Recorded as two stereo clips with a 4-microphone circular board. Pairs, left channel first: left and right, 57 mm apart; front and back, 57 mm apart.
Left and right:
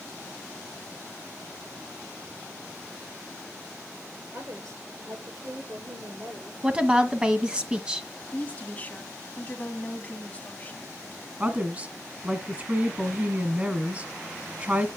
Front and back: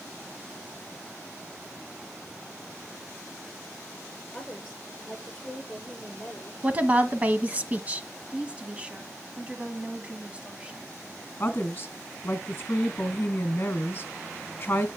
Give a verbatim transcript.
What about the baby's speech? These, to be sure, undergo no dream distortion. Others, like the three Bohemian Marys, tried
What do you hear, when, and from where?
4.3 s a woman speaking: 75° right, 4.5 m; by 6.5 s 90° right, 6.5 m
6.6 s a woman speaking: 145° right, 1.4 m
8.3 s a woman speaking: 130° left, 1.8 m
11.4 s a woman speaking: 35° right, 1.7 m